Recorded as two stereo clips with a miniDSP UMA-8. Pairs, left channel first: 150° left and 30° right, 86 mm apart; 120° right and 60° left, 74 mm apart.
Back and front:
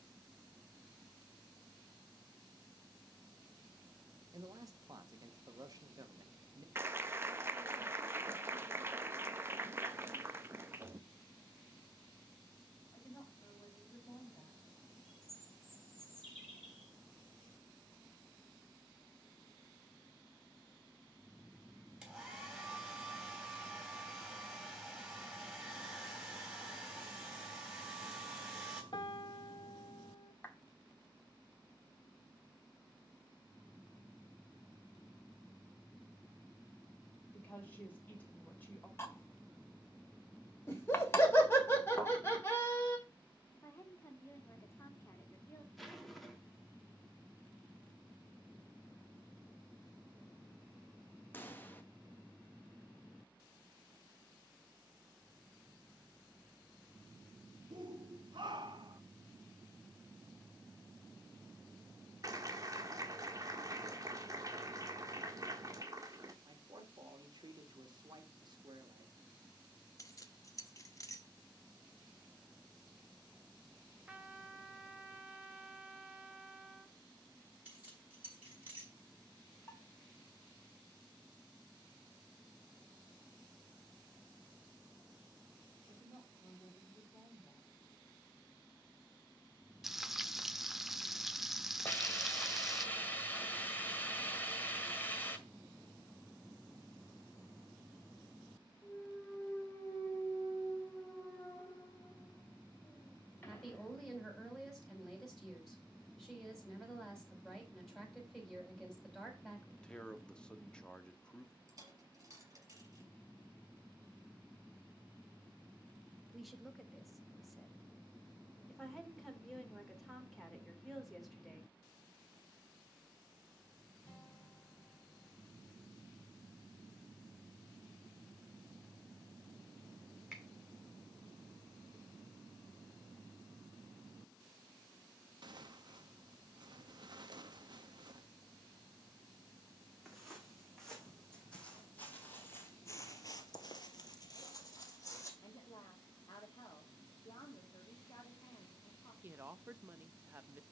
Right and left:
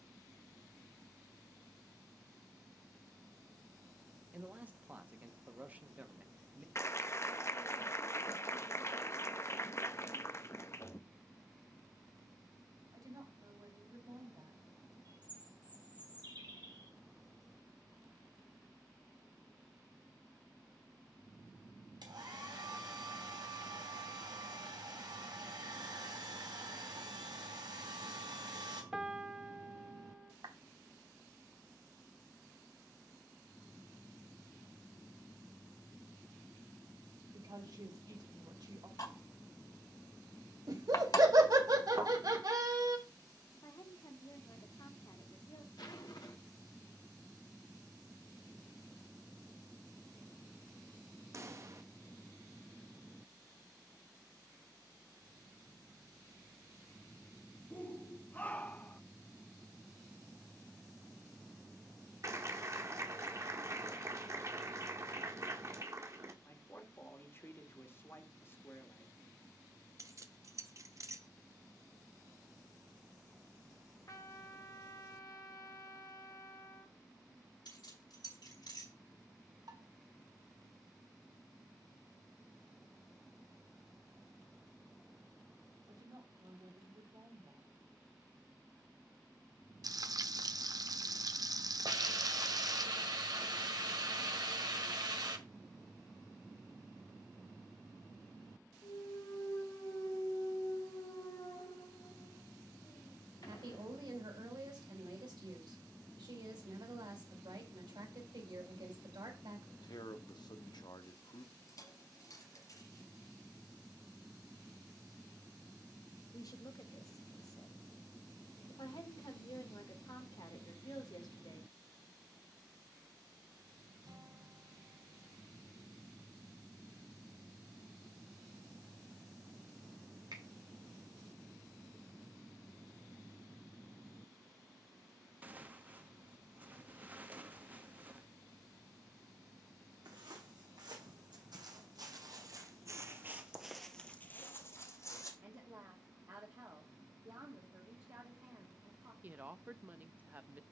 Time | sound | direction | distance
4.3 | a man speaking | straight ahead | 1.3 m
6.8 | a clap | 85° right | 0.7 m
12.9 | a woman speaking | 95° left | 4.5 m
15.1 | a bird | 65° left | 3.5 m
22.0 | a hair dryer | 55° left | 3.5 m
28.9 | a piano | 140° left | 1.0 m
30.4 | a clap | 80° left | 1.4 m
37.3 | a woman speaking | 80° left | 3.5 m
39.0 | cutlery clinking | 150° right | 1.6 m
40.7 | laughter | 85° left | 3.5 m
42.0 | a thud | 90° left | 2.5 m
43.5 | a woman speaking | 155° right | 1.9 m
45.8 | a zipper | 120° right | 1.8 m
51.3 | a pop | 90° left | 1.2 m
57.7 | a shout | 55° right | 1.4 m
62.2 | a clap | 20° left | 1.8 m
66.4 | a man speaking | 65° right | 1.9 m
70.0 | keys jangling | 100° left | 0.8 m
74.1 | a trumpet | 105° right | 1.4 m
77.7 | keys jangling | 100° right | 5.5 m
79.7 | dishes clattering | 85° left | 4 m
85.9 | a woman speaking | 80° left | 2.5 m
89.8 | frying | 55° left | 0.6 m
91.8 | a hiss | 80° left | 1.7 m
98.8 | a clunk | 145° right | 2 m
103.5 | a woman speaking | 65° left | 5.5 m
109.8 | a man speaking | 130° right | 1.3 m
111.7 | a dropped coin | 85° right | 4.5 m
116.3 | a woman speaking | 120° right | 1.6 m
118.7 | a woman speaking | 120° right | 2.5 m
124.0 | a guitar | 80° left | 2 m
130.3 | a finger snap | 60° left | 4 m
135.4 | tearing paper | 5° right | 0.7 m
140.1 | footsteps | 65° left | 4 m
145.4 | a woman speaking | 105° left | 1.9 m
149.2 | a woman speaking | 15° left | 0.5 m